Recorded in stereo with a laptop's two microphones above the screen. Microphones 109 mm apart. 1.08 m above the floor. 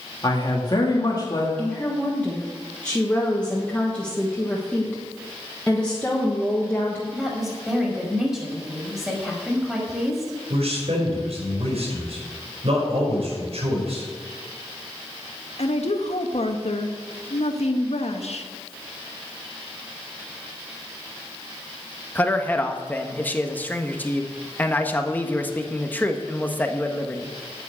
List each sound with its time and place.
0.2 s a man speaking: 40° left (ahead or behind), 2 m
1.6 s a woman speaking: 15° left (ahead or behind), 1.2 m
7.1 s a woman speaking: 5° right (ahead or behind), 5.5 m
10.5 s a man speaking: 75° right (ahead or behind), 5.5 m
15.6 s a woman speaking: 80° left, 1.3 m
22.1 s a man speaking: 15° left (ahead or behind), 1.4 m